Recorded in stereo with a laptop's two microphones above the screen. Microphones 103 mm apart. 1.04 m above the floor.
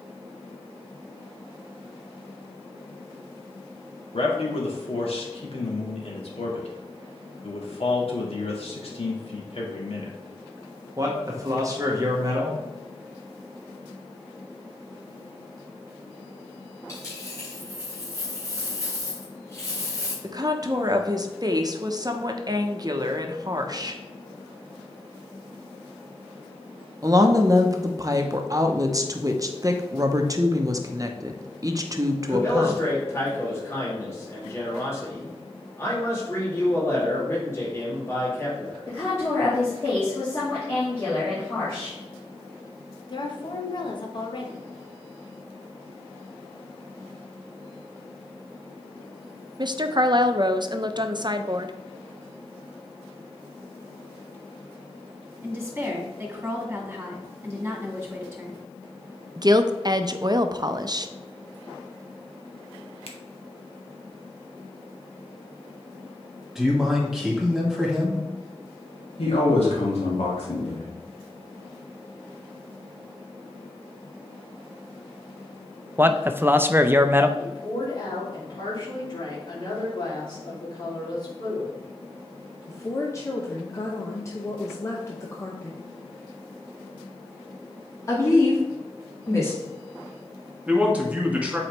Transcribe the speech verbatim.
Gravity were the force keeping the moon in its orbit, it would fall toward the Earth sixteen feet every minute. What, the philosopher of your metal? The contour of his face was somewhat angular and harsh. Along the length of the pipe were outlets to which thick rubber tubing was connected, each tube to, to a pump. To illustrate Tycho's kindness and generosity, I must read you a letter written to him by Kepler. The contour of his face was somewhat angular and harsh. There are four umbrellas up already. Mister Carlyle rose and looked on the sideboard. In despair, they crawled about the hive and did not know which way to turn. Gilt edge oil polish. Do you mind keeping them for him? He always comes on Boxing Day. What, a philosopher of your metal? He poured out and partially drank another glass of the colorless fluid. The four children got on to what was left of the carpet. I believe, Miss. They want to view the trap.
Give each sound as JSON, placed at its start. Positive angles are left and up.
{"t": 4.1, "sound": "a man speaking", "side_deg": 65, "distance_m": 2.0}
{"t": 11.0, "sound": "a man speaking", "side_deg": -30, "distance_m": 1.0}
{"t": 16.9, "sound": "a dropped coin", "side_deg": 30, "distance_m": 3.0}
{"t": 20.2, "sound": "a woman speaking", "side_deg": -40, "distance_m": 0.8}
{"t": 27.0, "sound": "a woman speaking", "side_deg": -35, "distance_m": 0.8}
{"t": 32.3, "sound": "a man speaking", "side_deg": 25, "distance_m": 2.5}
{"t": 38.9, "sound": "a woman speaking", "side_deg": 30, "distance_m": 2.5}
{"t": 43.1, "sound": "a woman speaking", "side_deg": 45, "distance_m": 1.0}
{"t": 49.6, "sound": "a woman speaking", "side_deg": -45, "distance_m": 0.6}
{"t": 55.4, "sound": "a woman speaking", "side_deg": -15, "distance_m": 1.7}
{"t": 59.4, "sound": "a woman speaking", "side_deg": -40, "distance_m": 0.6}
{"t": 63.1, "sound": "a finger snap", "side_deg": 65, "distance_m": 1.0}
{"t": 66.5, "sound": "a man speaking", "side_deg": -5, "distance_m": 2.0}
{"t": 69.2, "sound": "a man speaking", "side_deg": 70, "distance_m": 2.5}
{"t": 76.0, "sound": "a man speaking", "side_deg": -20, "distance_m": 0.5}
{"t": 77.4, "sound": "a woman speaking", "side_deg": 40, "distance_m": 2.5}
{"t": 82.7, "sound": "a woman speaking", "side_deg": 30, "distance_m": 0.6}
{"t": 88.1, "sound": "a woman speaking", "side_deg": 30, "distance_m": 1.9}
{"t": 90.7, "sound": "a man speaking", "side_deg": -15, "distance_m": 1.9}